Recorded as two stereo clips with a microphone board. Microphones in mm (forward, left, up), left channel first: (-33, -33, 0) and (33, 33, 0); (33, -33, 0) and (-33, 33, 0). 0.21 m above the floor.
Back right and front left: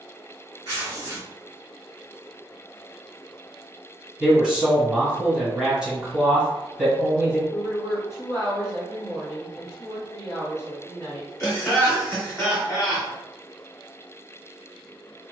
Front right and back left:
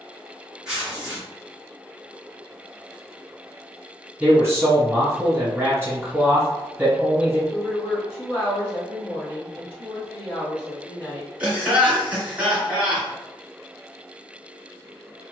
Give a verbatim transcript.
They were so muffled and wrapped in cloth that only the We would work two hours every morning and two or three hours every night.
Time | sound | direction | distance
0.7 | tearing paper | 140° right | 1.9 m
4.2 | a man speaking | 115° left | 1.2 m
7.5 | a woman speaking | 100° right | 1.8 m
11.4 | laughter | 160° right | 1.5 m